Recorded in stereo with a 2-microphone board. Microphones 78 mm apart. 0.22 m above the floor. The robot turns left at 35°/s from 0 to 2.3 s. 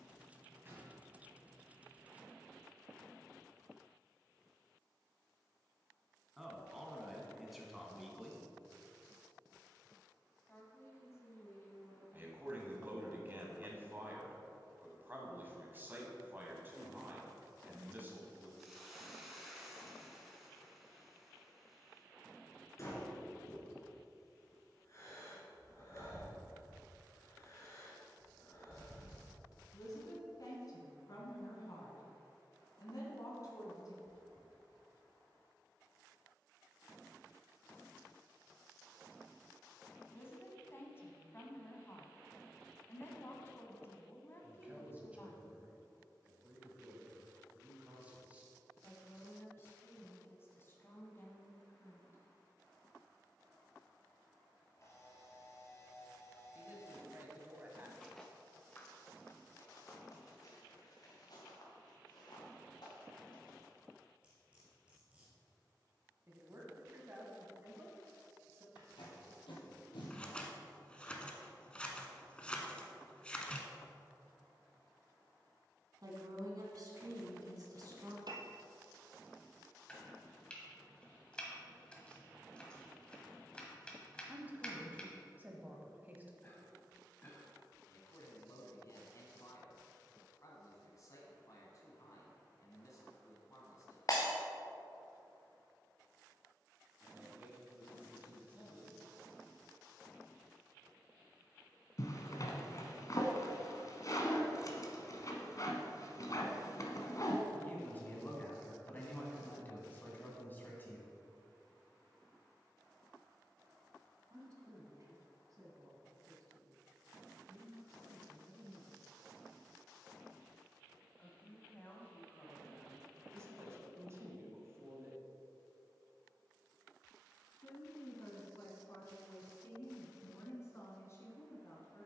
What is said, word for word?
Oh, all right, answered Tom meekly. They accordingly loaded again and fired, but probably from excitement fired too high, and the missile flew. Elizabeth thanked him from her heart, and then walked toward the table. Elizabeth thanked him from her heart, and then walked toward the table where he was provided. And for your good, three consols. Like rowing upstream against a strong downward current. He lives to pray before it happens. If it worked for three thousand simply, so like rowing upstream against a strong. Untold, said Barbara hastily. They accordingly loaded again and fired, but probably from excitement fired too high, and the missile flew harmlessly. And they waited for the police to descend it. I needed them to be a lookout, but I knew I could not do it, so I drove them straight to you. Untold, said Barbara hastily. You must think another minute. A few pounds will cover them. This place will continue for me. Don't leave her this way, Sparkle voiced Phoebe in its morning song as she went about her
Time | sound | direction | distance
0.7 | a gunshot | 30° right (ahead or behind) | 1.9 m
6.4 | a man speaking | 5° right (ahead or behind) | 1.7 m
10.5 | a woman speaking | 35° left (ahead or behind) | 2.0 m
12.1 | a man speaking | 25° right (ahead or behind) | 1.6 m
18.6 | a hiss | centre (ahead or behind) | 1.6 m
22.8 | breathing | 40° left (ahead or behind) | 2 m
29.7 | a woman speaking | 50° left (ahead or behind) | 2.5 m
34.0 | chewing | 40° left (ahead or behind) | 3 m
40.1 | a woman speaking | 30° left (ahead or behind) | 1.3 m
44.4 | a man speaking | 20° right (ahead or behind) | 1.5 m
48.8 | a woman speaking | 30° left (ahead or behind) | 1.7 m
54.8 | a camera shutter | 35° left (ahead or behind) | 2.0 m
56.5 | a man speaking | 30° right (ahead or behind) | 1.4 m
58.0 | footsteps | centre (ahead or behind) | 1.2 m
64.2 | cutlery clinking | 15° right (ahead or behind) | 2.5 m
66.3 | a woman speaking | 35° right (ahead or behind) | 1.6 m
68.8 | tape being pulled | 80° left | 3 m
70.1 | scissors | 15° left (ahead or behind) | 1.0 m
76.0 | a woman speaking | 55° right (ahead or behind) | 1.8 m
78.3 | a piano | 65° right (ahead or behind) | 1.0 m
79.9 | chopping | 15° left (ahead or behind) | 1.5 m
84.3 | a woman speaking | 25° right (ahead or behind) | 1.1 m
86.4 | a cough | 25° left (ahead or behind) | 1.3 m
87.9 | a man speaking | 45° left (ahead or behind) | 1.4 m
94.1 | breaking glass | 50° left (ahead or behind) | 1.9 m
97.0 | a man speaking | 25° right (ahead or behind) | 2.5 m
102.0 | a zipper | 45° left (ahead or behind) | 1.1 m
107.5 | a man speaking | 25° left (ahead or behind) | 1.9 m
114.3 | a woman speaking | 50° right (ahead or behind) | 2 m
121.2 | a woman speaking | 25° left (ahead or behind) | 1.6 m
123.2 | a man speaking | 35° right (ahead or behind) | 1.4 m
127.6 | a woman speaking | 35° left (ahead or behind) | 2 m